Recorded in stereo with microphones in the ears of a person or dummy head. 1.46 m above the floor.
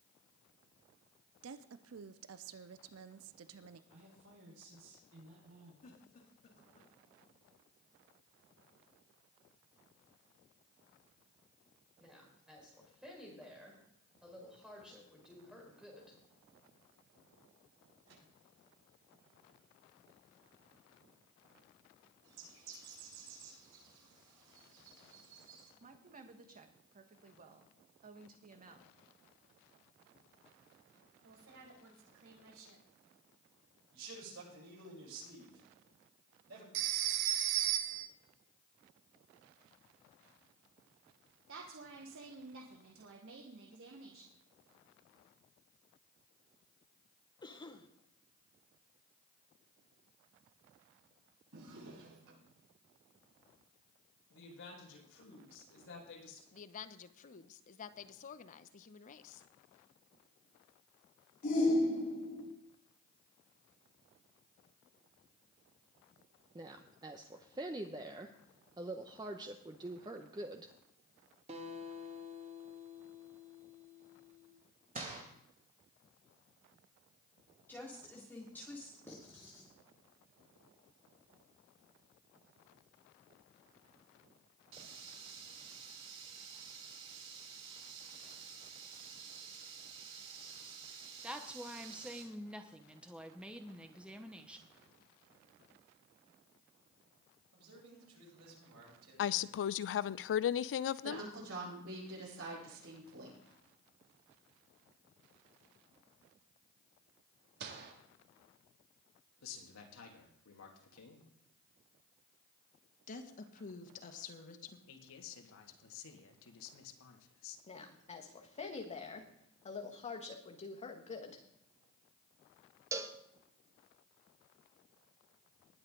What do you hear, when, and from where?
1.4 s a woman speaking: 75° right (ahead or behind), 0.7 m
3.9 s a woman speaking: 70° right (ahead or behind), 6 m
5.8 s a giggle: 45° left (ahead or behind), 2 m
12.0 s a woman speaking: 5° right (ahead or behind), 5 m
18.1 s a microwave: 85° right, 7.5 m
22.2 s a bird: 75° right (ahead or behind), 9.5 m
25.8 s a woman speaking: 45° right (ahead or behind), 1.4 m
31.2 s a woman speaking: 85° right, 5.5 m
33.9 s a man speaking: 90° right, 8.5 m
36.7 s a phone ringing: 60° right (ahead or behind), 0.9 m
41.5 s a woman speaking: 65° right (ahead or behind), 1.4 m
47.4 s a cough: 25° left (ahead or behind), 1.4 m
51.5 s a drawer: 85° right, 7 m
54.3 s a woman speaking: 75° left (ahead or behind), 5 m
56.5 s a woman speaking: 40° left (ahead or behind), 0.9 m
61.4 s a shout: 45° left (ahead or behind), 4 m
66.5 s a woman speaking: 20° right (ahead or behind), 0.8 m
71.5 s a guitar: 35° right (ahead or behind), 1.7 m
75.0 s a gunshot: 40° right (ahead or behind), 2 m
77.7 s a woman speaking: 10° left (ahead or behind), 4 m
79.1 s writing: 15° left (ahead or behind), 3.5 m
84.7 s a running tap: 30° right (ahead or behind), 3 m
91.2 s a woman speaking: 5° right (ahead or behind), 0.8 m
97.5 s a man speaking: 90° right, 8.5 m
99.2 s a woman speaking: 65° left (ahead or behind), 0.5 m
101.0 s a woman speaking: 80° right, 8.5 m
107.6 s a gunshot: 60° right (ahead or behind), 1.9 m
109.4 s a man speaking: 85° left, 3 m
113.1 s a woman speaking: 45° left (ahead or behind), 1.7 m
114.9 s a man speaking: 70° left (ahead or behind), 2 m
117.7 s a woman speaking: 35° left (ahead or behind), 1.6 m
122.9 s a cowbell: 20° right (ahead or behind), 1.0 m